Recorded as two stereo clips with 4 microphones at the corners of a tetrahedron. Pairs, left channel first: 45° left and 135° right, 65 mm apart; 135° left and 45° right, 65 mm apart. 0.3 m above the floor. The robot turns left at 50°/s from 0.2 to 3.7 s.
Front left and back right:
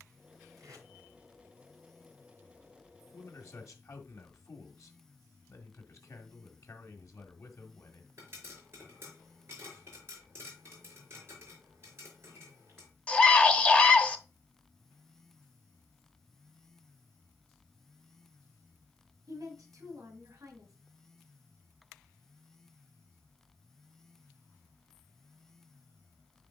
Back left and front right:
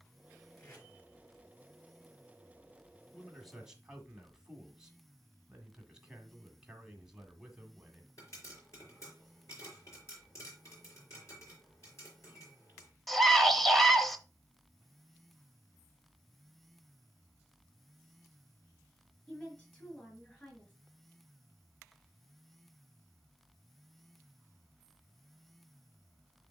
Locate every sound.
0.6 s tape being pulled: 155° right, 3.5 m; by 0.9 s 170° right, 3.5 m
3.1 s a man speaking: 60° left, 1.7 m; by 8.1 s 35° left, 1.7 m
8.2 s a pop: 175° left, 5 m
13.1 s a scream: 55° left, 0.9 m
19.3 s a woman speaking: 160° right, 3.5 m